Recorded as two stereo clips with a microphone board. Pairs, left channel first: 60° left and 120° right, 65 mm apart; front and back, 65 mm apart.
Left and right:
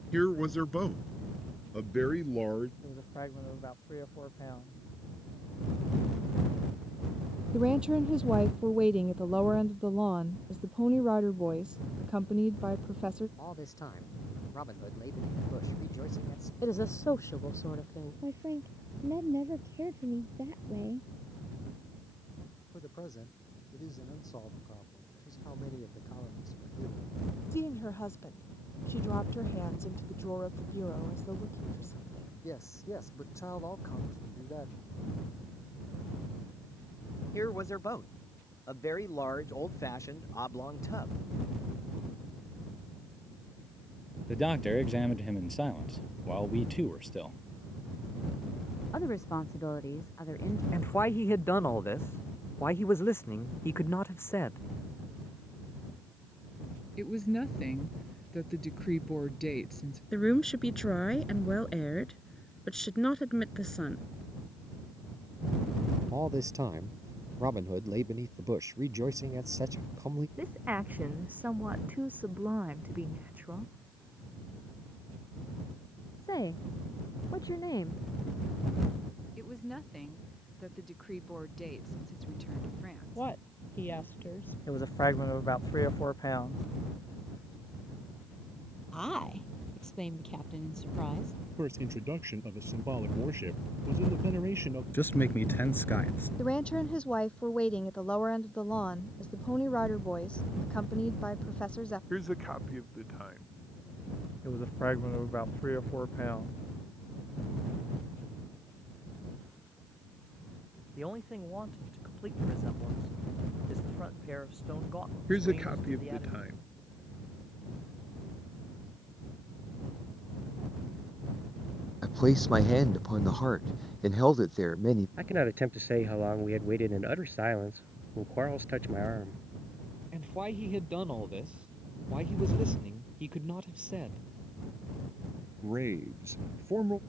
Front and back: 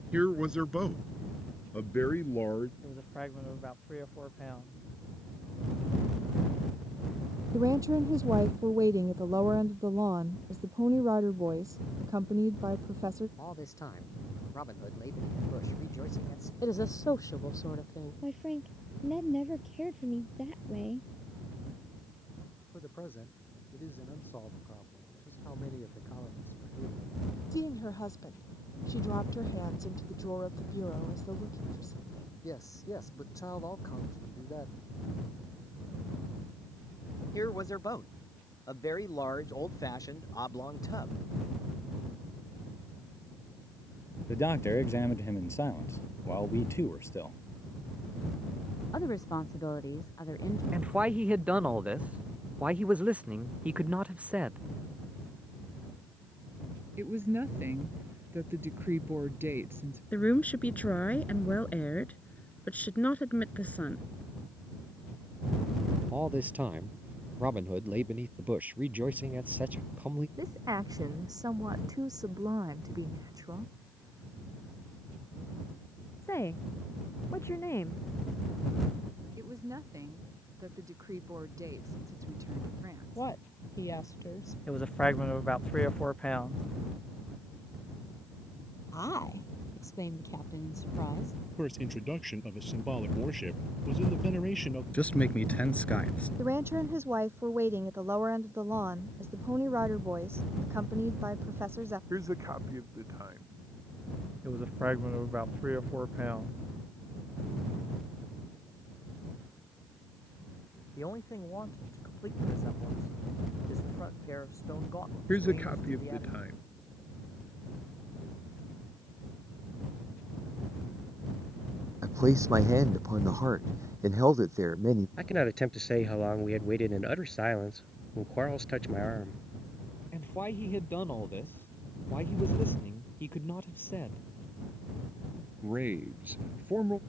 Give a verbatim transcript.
Here was her bone, a very large... It was a fragment of about three or four pounds. The rancher and his wife were waiting at the lower end of the lawn as the Pony Rider Boys, accompanied by Professor... All this time, Robin Hood lay beneath the bush, rejoicing at... It is a sociable sort of thing. Why, Frank, Ned never cared for me that way. For the present, it is an unsolved problem, just how many of the colonists are doing. Seeing her husband, she dropped her hands into the drawer of the bureau as though looking for something. Yes, yes, but child, all congressmen do that. Here was her bone, a very large, old-fashioned, oblong tub. The doctor examined him in silence, while we too were still. Other responsibilities, other interests... And why he had done all this, why he was listening, he could not have said. It was nothing that the decree bore date since... The room should be dry and well aired, but should not admit the sun. All this time, Robin Hood lay beneath the bush, rejoicing at such a comely... This action, somewhat too sublime to be natural. Say, what's your name? It was nothing that the decree bore date since its return to France. What? He asked her. It was a fragment of about three or four pounds. Aye, exclaimed the captain in surprise. First introduction of a symbolic warship was in the veneration of... Just make me ten scythes. The rancher and his wife were waiting at the lower end of the lawn as the Pony Rider Boys, accompanied by Professor Zephyr... Here's a copy of the Times. It was a fragment of about three or four pounds. The only thing wanting to complete the resemblance is the front pair of stone gauntlets. Here's a copy of the Times. I placed my hand upon the heart and held it there many... I cannot attempt to say how long we had waited in utter silence when Quarles touched my arm. And why he had done all this, why he was listening, he could not have said. Graves, former...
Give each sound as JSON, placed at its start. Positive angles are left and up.
{"t": 0.1, "sound": "a man speaking", "azimuth_deg": 145}
{"t": 2.8, "sound": "a man speaking", "azimuth_deg": 85}
{"t": 7.5, "sound": "a woman speaking", "azimuth_deg": 165}
{"t": 13.4, "sound": "a man speaking", "azimuth_deg": 35}
{"t": 16.6, "sound": "a woman speaking", "azimuth_deg": 20}
{"t": 18.2, "sound": "a woman speaking", "azimuth_deg": -95}
{"t": 22.7, "sound": "a man speaking", "azimuth_deg": 55}
{"t": 27.5, "sound": "a woman speaking", "azimuth_deg": 15}
{"t": 32.4, "sound": "a man speaking", "azimuth_deg": 25}
{"t": 37.3, "sound": "a man speaking", "azimuth_deg": 25}
{"t": 44.3, "sound": "a man speaking", "azimuth_deg": -25}
{"t": 48.9, "sound": "a woman speaking", "azimuth_deg": 20}
{"t": 50.7, "sound": "a man speaking", "azimuth_deg": 110}
{"t": 57.0, "sound": "a woman speaking", "azimuth_deg": 145}
{"t": 60.1, "sound": "a woman speaking", "azimuth_deg": -15}
{"t": 66.1, "sound": "a man speaking", "azimuth_deg": -120}
{"t": 70.4, "sound": "a woman speaking", "azimuth_deg": 175}
{"t": 76.2, "sound": "a woman speaking", "azimuth_deg": 45}
{"t": 79.4, "sound": "a woman speaking", "azimuth_deg": 150}
{"t": 83.2, "sound": "a woman speaking", "azimuth_deg": 5}
{"t": 84.7, "sound": "a man speaking", "azimuth_deg": 75}
{"t": 88.9, "sound": "a woman speaking", "azimuth_deg": -20}
{"t": 91.6, "sound": "a man speaking", "azimuth_deg": -90}
{"t": 94.9, "sound": "a man speaking", "azimuth_deg": 50}
{"t": 96.4, "sound": "a woman speaking", "azimuth_deg": 135}
{"t": 102.1, "sound": "a man speaking", "azimuth_deg": 150}
{"t": 104.4, "sound": "a man speaking", "azimuth_deg": 120}
{"t": 111.0, "sound": "a man speaking", "azimuth_deg": -35}
{"t": 115.3, "sound": "a man speaking", "azimuth_deg": -45}
{"t": 122.0, "sound": "a man speaking", "azimuth_deg": 150}
{"t": 125.2, "sound": "a man speaking", "azimuth_deg": -80}
{"t": 130.1, "sound": "a man speaking", "azimuth_deg": -50}
{"t": 135.6, "sound": "a man speaking", "azimuth_deg": -130}